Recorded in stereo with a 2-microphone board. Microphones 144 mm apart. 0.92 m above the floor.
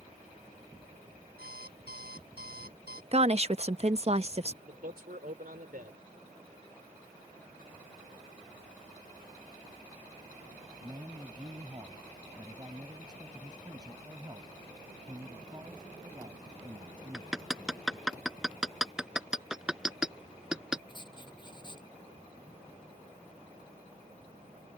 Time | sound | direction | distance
1.4 | an alarm clock | 85° right | ?
3.1 | a woman speaking | 45° right (ahead or behind) | ?
4.7 | a man speaking | 75° right (ahead or behind) | ?
10.8 | a man speaking | 25° right (ahead or behind) | ?
17.1 | hammering | 5° right (ahead or behind) | ?
20.9 | writing | 30° left (ahead or behind) | ?